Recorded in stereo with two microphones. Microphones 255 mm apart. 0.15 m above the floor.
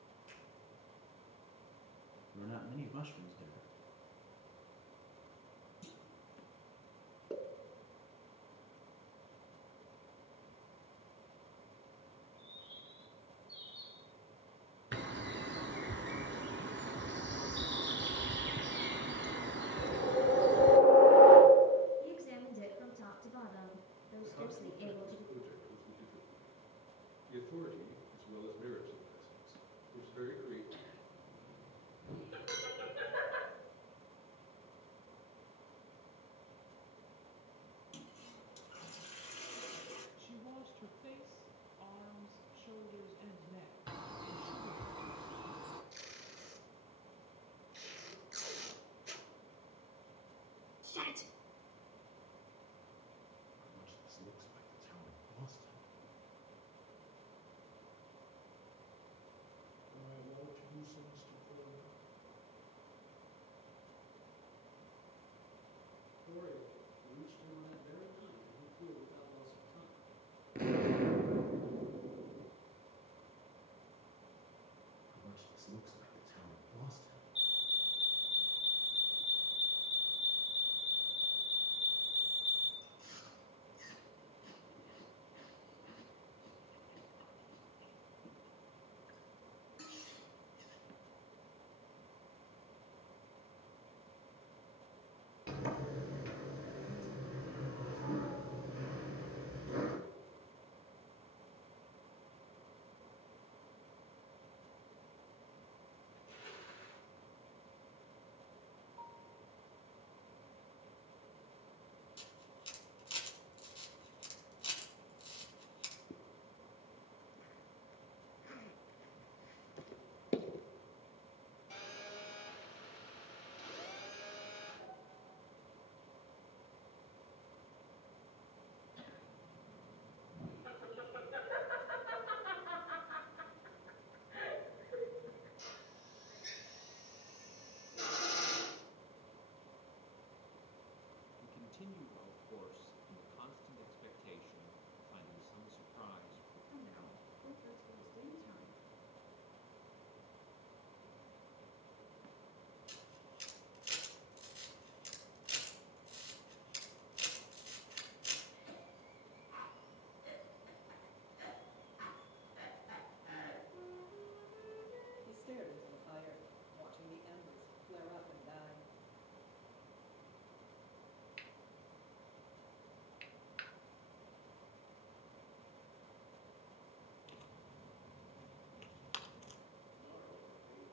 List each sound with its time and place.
0.3 s a finger snap: 30° right (ahead or behind), 3.5 m
2.3 s a man speaking: 30° right (ahead or behind), 1.2 m
5.8 s a clunk: 25° left (ahead or behind), 1.6 m
7.3 s a pop: centre (ahead or behind), 1.3 m
12.4 s a bird: 80° right, 4.5 m
14.9 s a bird: 45° right (ahead or behind), 0.7 m
19.8 s a whoosh: 50° right (ahead or behind), 4.5 m
22.0 s a woman speaking: 50° left (ahead or behind), 2.5 m
24.2 s a man speaking: 65° right (ahead or behind), 6 m
30.7 s laughter: 70° right (ahead or behind), 4 m
32.5 s a clink: 45° right (ahead or behind), 1.0 m
37.9 s a toilet flushing: 25° left (ahead or behind), 1.1 m
40.2 s a woman speaking: 25° right (ahead or behind), 1.3 m
43.9 s a bird: 20° right (ahead or behind), 1.2 m
45.9 s tape being pulled: 45° right (ahead or behind), 1.9 m
50.8 s a shout: 10° right (ahead or behind), 1.5 m
53.6 s a man speaking: 30° right (ahead or behind), 3 m
59.9 s a man speaking: 65° right (ahead or behind), 6 m
66.2 s a man speaking: 65° right (ahead or behind), 6 m
70.5 s an explosion: 35° right (ahead or behind), 0.8 m
75.1 s a man speaking: 40° right (ahead or behind), 2 m
77.3 s a fire alarm: 5° right (ahead or behind), 3 m
82.8 s chewing: 55° left (ahead or behind), 3 m
89.8 s dishes clattering: 70° right (ahead or behind), 5.5 m
95.5 s a sliding door: 60° right (ahead or behind), 2.5 m
106.1 s crushing: 20° left (ahead or behind), 3 m
109.0 s a piano: 20° right (ahead or behind), 0.9 m
112.2 s a camera shutter: 20° left (ahead or behind), 1.8 m
116.1 s a zipper: 50° left (ahead or behind), 0.9 m
121.7 s a phone buzzing: 30° left (ahead or behind), 4 m
124.8 s a piano: 70° right (ahead or behind), 6 m
129.0 s laughter: 35° right (ahead or behind), 4.5 m
135.6 s a drill: 45° left (ahead or behind), 3 m
141.4 s a man speaking: 25° left (ahead or behind), 1.1 m
146.7 s a woman speaking: 55° right (ahead or behind), 3 m
152.9 s a camera shutter: 60° right (ahead or behind), 2.5 m
158.5 s a cough: 75° right (ahead or behind), 5.5 m
163.7 s a flute: 25° right (ahead or behind), 3 m
165.3 s a woman speaking: 20° right (ahead or behind), 3.5 m
171.4 s cutlery clinking: 35° right (ahead or behind), 0.8 m
177.3 s tearing paper: 25° left (ahead or behind), 0.8 m
179.9 s a man speaking: 55° right (ahead or behind), 5.5 m